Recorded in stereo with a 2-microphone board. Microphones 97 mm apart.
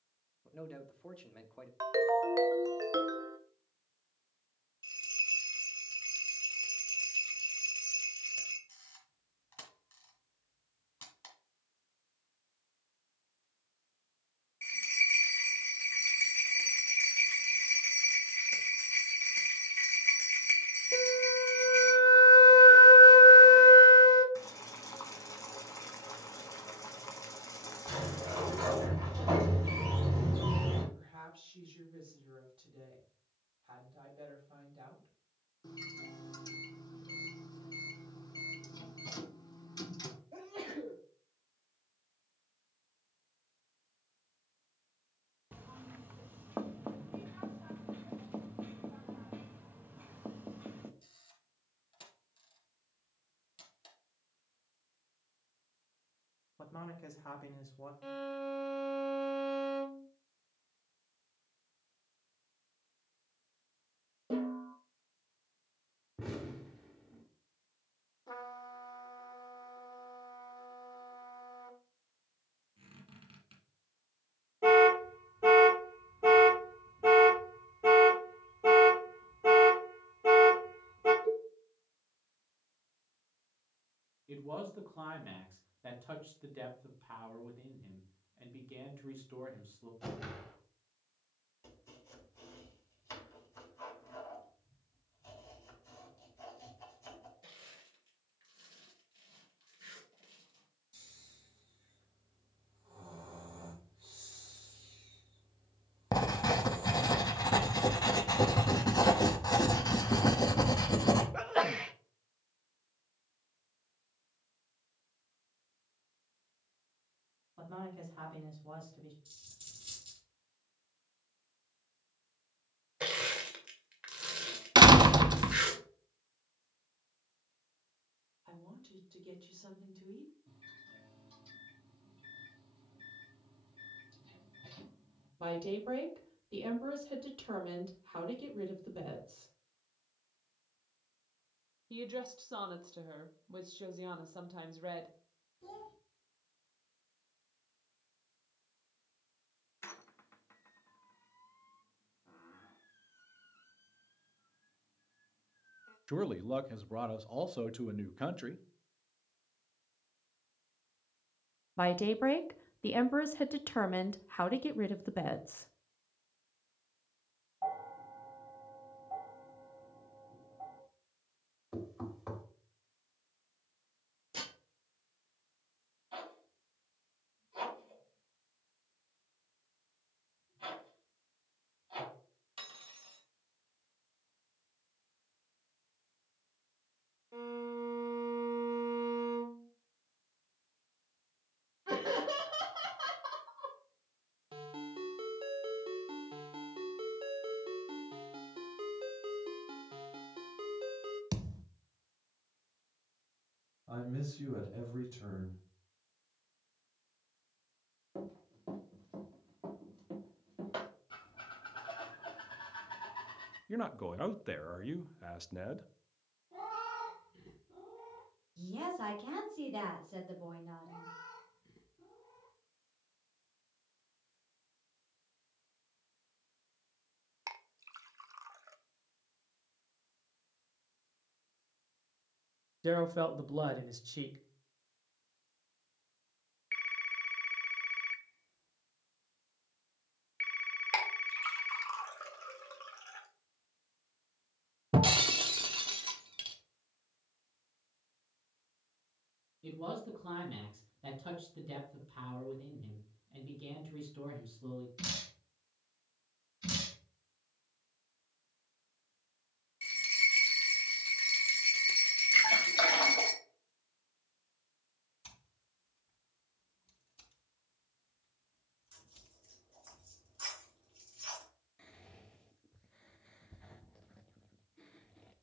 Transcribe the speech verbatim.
No doubt the fortune meant quite a Perhaps she's your visitor of today. Hadn't I better find out? What Monica's having is what? It was the climax that touched the depth of power within him and began to restore him slowly. What Monica's happiness was to be I wanted to get you something to eat. By daybreak, the emperors had determined how to get rid of the beds. He addressed sonnets to her, which Josiana sometimes read. Surely luck has brought us also to a new country. By daybreak, the emperors had determined how to get rid of the beds. I miss you at every turn. You're not going out there, are you? Asked Ned. Yes, I can see that, said the boy, nodding. Darrow felt the blood in his cheek. It was the climax that touched the depth of power within him and began to restore him slowly.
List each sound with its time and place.
0.5 s a man speaking: 10° left (ahead or behind), 1.2 m
1.8 s a ringtone: 35° right (ahead or behind), 0.7 m
4.8 s a bell: 55° right (ahead or behind), 1.3 m
8.7 s a camera shutter: 25° left (ahead or behind), 2.5 m
14.6 s a bell: 20° left (ahead or behind), 1.6 m
20.9 s a flute: 35° left (ahead or behind), 1.2 m
24.4 s boiling: 35° left (ahead or behind), 1.0 m
27.9 s a sliding door: 40° right (ahead or behind), 6 m
30.9 s a woman speaking: 60° right (ahead or behind), 4.5 m
35.6 s a microwave: 45° left (ahead or behind), 1.1 m
40.3 s a sneeze: 65° right (ahead or behind), 4 m
45.5 s knocking: 20° right (ahead or behind), 0.8 m
51.0 s a camera shutter: 60° left (ahead or behind), 2 m
56.6 s a man speaking: 35° left (ahead or behind), 1.6 m
58.0 s a violin: centre (ahead or behind), 0.6 m
64.3 s a snare drum: 65° right (ahead or behind), 5 m
66.2 s an explosion: centre (ahead or behind), 1.9 m
68.3 s a trumpet: 40° left (ahead or behind), 1.2 m
72.8 s a squeak: 75° right (ahead or behind), 2 m
74.6 s an alarm: 30° right (ahead or behind), 3 m
81.2 s a cowbell: 70° right (ahead or behind), 4 m
84.3 s a man speaking: 20° right (ahead or behind), 2.0 m
90.0 s a whoosh: centre (ahead or behind), 2 m
91.6 s chopping: 35° left (ahead or behind), 3.5 m
97.4 s crushing: 45° right (ahead or behind), 4.5 m
100.9 s snoring: 50° right (ahead or behind), 5 m
106.1 s writing: 40° left (ahead or behind), 1.0 m
111.3 s a sneeze: 10° right (ahead or behind), 0.8 m
117.6 s a man speaking: 55° right (ahead or behind), 5 m
119.2 s a dropped coin: 60° right (ahead or behind), 4 m
123.0 s crushing: 15° right (ahead or behind), 2.5 m
124.8 s a door slam: 50° right (ahead or behind), 0.7 m
128.4 s a woman speaking: 60° right (ahead or behind), 3 m
130.5 s a microwave: 70° right (ahead or behind), 4 m
135.4 s a woman speaking: 70° right (ahead or behind), 3 m
141.9 s a woman speaking: 50° right (ahead or behind), 1.1 m
145.6 s a child speaking: 75° left (ahead or behind), 3.5 m
149.8 s a squeak: 25° left (ahead or behind), 0.7 m
156.1 s a man speaking: 5° right (ahead or behind), 0.5 m
161.8 s a woman speaking: 20° left (ahead or behind), 0.6 m
167.6 s a bell: 30° right (ahead or behind), 3.5 m
171.7 s knocking: centre (ahead or behind), 1.7 m
174.3 s breaking glass: 65° right (ahead or behind), 4 m
176.1 s a zipper: 60° right (ahead or behind), 4 m
182.6 s cutlery clinking: 70° right (ahead or behind), 2 m
187.3 s a violin: 35° right (ahead or behind), 0.9 m
191.9 s laughter: 45° right (ahead or behind), 1.1 m
194.5 s a ringtone: 65° right (ahead or behind), 0.8 m
201.3 s a thud: 40° right (ahead or behind), 0.8 m
203.9 s a man speaking: 35° right (ahead or behind), 4 m
208.2 s running footsteps: 40° right (ahead or behind), 3.5 m; by 210.9 s 50° right (ahead or behind), 5.5 m
211.1 s a squeak: 60° left (ahead or behind), 0.9 m
213.7 s a man speaking: centre (ahead or behind), 0.5 m
216.5 s a cat meowing: 65° right (ahead or behind), 4.5 m
218.6 s a woman speaking: 45° right (ahead or behind), 4 m
220.9 s a cat meowing: 45° left (ahead or behind), 1.5 m
227.5 s a clink: 35° right (ahead or behind), 0.6 m
232.8 s a man speaking: 40° right (ahead or behind), 0.9 m
236.7 s a phone ringing: 15° left (ahead or behind), 0.8 m
240.9 s a clink: 30° left (ahead or behind), 2 m
244.9 s breaking glass: 65° right (ahead or behind), 1.0 m
249.6 s a man speaking: 70° right (ahead or behind), 5.5 m
255.0 s dripping: 45° right (ahead or behind), 4 m
259.8 s a bell: 80° left, 1.1 m
262.3 s a splash: 50° left (ahead or behind), 1.7 m
265.2 s scissors: 80° left, 3.5 m
268.9 s tearing paper: 60° right (ahead or behind), 4.5 m
271.8 s whispering: 10° left (ahead or behind), 0.6 m